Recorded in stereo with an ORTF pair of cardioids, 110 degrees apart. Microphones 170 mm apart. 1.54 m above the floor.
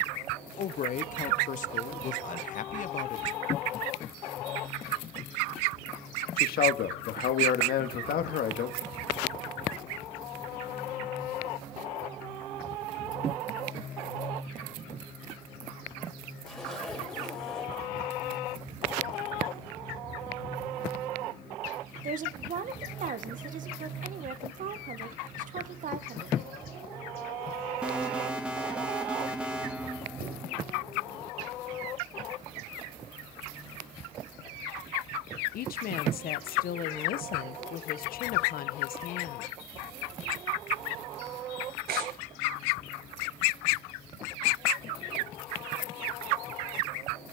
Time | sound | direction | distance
0.6 | a man speaking | 50° left | 1.0 m
6.4 | a man speaking | 65° left | 1.9 m
16.5 | a zipper | 5° left | 3.5 m
22.0 | a woman speaking | 50° right | 1.5 m
27.8 | an alarm | 5° right | 2 m
30.2 | writing | 70° right | 4.5 m
35.5 | a woman speaking | 60° left | 1.2 m
41.9 | tearing paper | 70° right | 4.5 m